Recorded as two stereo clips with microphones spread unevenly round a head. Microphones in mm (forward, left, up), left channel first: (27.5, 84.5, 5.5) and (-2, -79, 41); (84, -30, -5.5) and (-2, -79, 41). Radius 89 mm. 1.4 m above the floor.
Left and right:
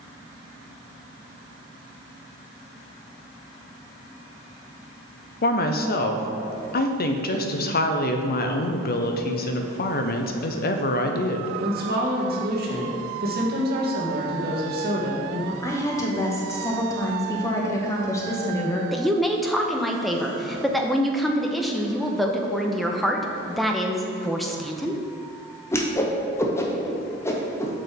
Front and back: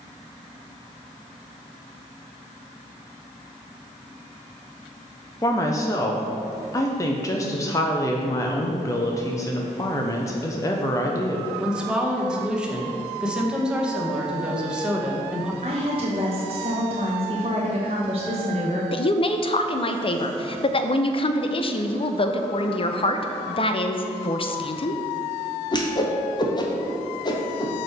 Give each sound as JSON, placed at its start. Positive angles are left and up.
{"t": 5.4, "sound": "a woman speaking", "azimuth_deg": 75, "distance_m": 0.7}
{"t": 11.6, "sound": "a woman speaking", "azimuth_deg": -65, "distance_m": 1.5}
{"t": 15.6, "sound": "a woman speaking", "azimuth_deg": 155, "distance_m": 1.1}
{"t": 18.9, "sound": "a woman speaking", "azimuth_deg": -15, "distance_m": 0.7}
{"t": 25.7, "sound": "a whoosh", "azimuth_deg": 10, "distance_m": 0.9}